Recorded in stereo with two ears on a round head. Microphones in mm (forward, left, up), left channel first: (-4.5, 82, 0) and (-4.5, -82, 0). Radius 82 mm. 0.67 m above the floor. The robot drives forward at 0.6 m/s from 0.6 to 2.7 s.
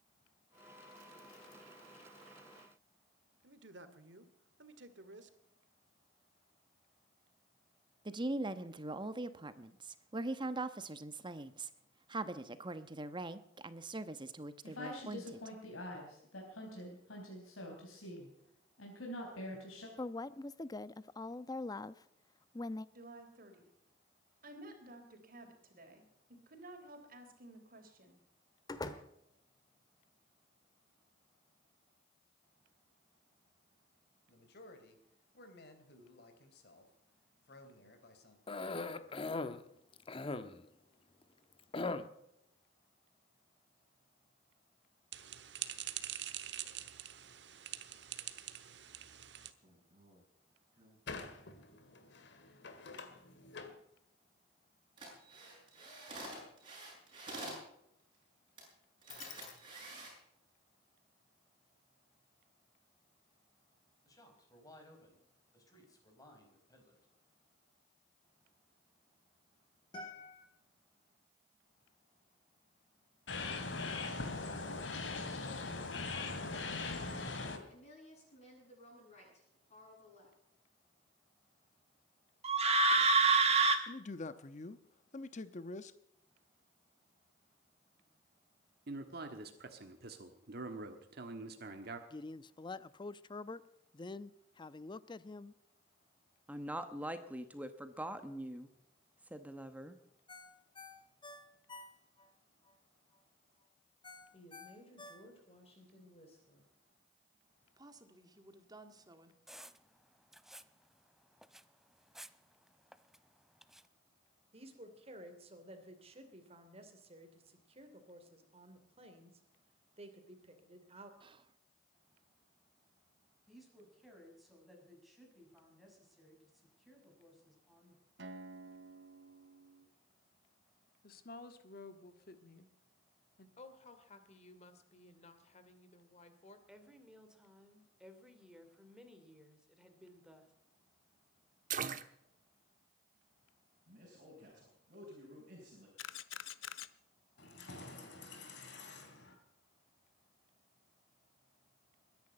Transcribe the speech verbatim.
Let me do that for you. Let me take the risk. The genie led him through all the apartments, where he found officers and slaves, habited according to their rank and the services to which they if were I appointed. Should disappoint the eyes that hunted, hunted so to see, and could not bear to shut. For what was the good of all their love when they... July thirtieth. I met Doctor Cabot today and could not help asking the question. The majority were men who, like himself, thrown there by some... The shops were wide open. The streets were lined with peddlers. Emilius commanded the Roman right, borrow the left. Let me do that for you. Let me take the risk. In reply to this pressing epistle, Durham wrote, telling Miss Berengar... Gideon Spilett approached Herbert, then, having looked at him... I'm not likely to have forgotten you, said the lover. He is Major George Washington Whistler. Possibly he would have done so in... These were carried so that if it should be found necessary to secure the horses on the plains, they could be picketed out. These were carried so that if it should be found necessary to secure the horses on the... The smallest robe will fit me. And oh, how happy you must be in not having either wife or... Every mealtime, every year, for many years, it had been thus. Miss Oldcastle, go to your room instantly.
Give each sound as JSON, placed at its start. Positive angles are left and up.
{"t": 3.4, "sound": "a man speaking", "side_deg": -70, "distance_m": 1.9}
{"t": 8.1, "sound": "a woman speaking", "side_deg": -25, "distance_m": 0.8}
{"t": 14.6, "sound": "a woman speaking", "side_deg": 80, "distance_m": 4.0}
{"t": 20.0, "sound": "a woman speaking", "side_deg": 20, "distance_m": 0.5}
{"t": 22.9, "sound": "a woman speaking", "side_deg": -55, "distance_m": 4.0}
{"t": 28.7, "sound": "a door slam", "side_deg": 20, "distance_m": 1.2}
{"t": 34.3, "sound": "a man speaking", "side_deg": 60, "distance_m": 3.5}
{"t": 38.5, "sound": "a cough", "side_deg": 30, "distance_m": 1.1}
{"t": 45.1, "sound": "a bell", "side_deg": -65, "distance_m": 1.2}
{"t": 49.6, "sound": "a man speaking", "side_deg": -30, "distance_m": 7.0}
{"t": 51.1, "sound": "a sliding door", "side_deg": 70, "distance_m": 2.0}
{"t": 55.0, "sound": "a drill", "side_deg": -25, "distance_m": 8.0}
{"t": 59.1, "sound": "a dropped coin", "side_deg": 75, "distance_m": 2.5}
{"t": 64.0, "sound": "a man speaking", "side_deg": 20, "distance_m": 5.0}
{"t": 69.9, "sound": "a guitar", "side_deg": 25, "distance_m": 9.0}
{"t": 73.3, "sound": "a bird", "side_deg": 70, "distance_m": 2.5}
{"t": 77.7, "sound": "a woman speaking", "side_deg": 40, "distance_m": 9.5}
{"t": 82.4, "sound": "a scream", "side_deg": -35, "distance_m": 1.4}
{"t": 83.9, "sound": "a man speaking", "side_deg": 40, "distance_m": 0.7}
{"t": 88.9, "sound": "a man speaking", "side_deg": -60, "distance_m": 1.4}
{"t": 92.1, "sound": "a man speaking", "side_deg": 25, "distance_m": 0.5}
{"t": 96.5, "sound": "a woman speaking", "side_deg": -10, "distance_m": 1.0}
{"t": 100.3, "sound": "a ringtone", "side_deg": 25, "distance_m": 1.8}
{"t": 104.3, "sound": "a woman speaking", "side_deg": 35, "distance_m": 3.5}
{"t": 107.8, "sound": "a woman speaking", "side_deg": -20, "distance_m": 1.7}
{"t": 109.5, "sound": "a squeak", "side_deg": 0, "distance_m": 0.5}
{"t": 114.5, "sound": "a woman speaking", "side_deg": -35, "distance_m": 3.0}
{"t": 121.2, "sound": "whispering", "side_deg": -30, "distance_m": 0.7}
{"t": 123.5, "sound": "a woman speaking", "side_deg": 0, "distance_m": 6.0}
{"t": 128.2, "sound": "a guitar", "side_deg": -75, "distance_m": 1.9}
{"t": 131.0, "sound": "a woman speaking", "side_deg": 55, "distance_m": 1.5}
{"t": 133.6, "sound": "a woman speaking", "side_deg": 40, "distance_m": 2.0}
{"t": 136.7, "sound": "a woman speaking", "side_deg": -5, "distance_m": 2.5}
{"t": 141.7, "sound": "a splash", "side_deg": -50, "distance_m": 1.1}
{"t": 143.9, "sound": "a man speaking", "side_deg": -45, "distance_m": 4.5}
{"t": 146.0, "sound": "a camera shutter", "side_deg": 80, "distance_m": 0.8}
{"t": 147.4, "sound": "keys jangling", "side_deg": 70, "distance_m": 3.0}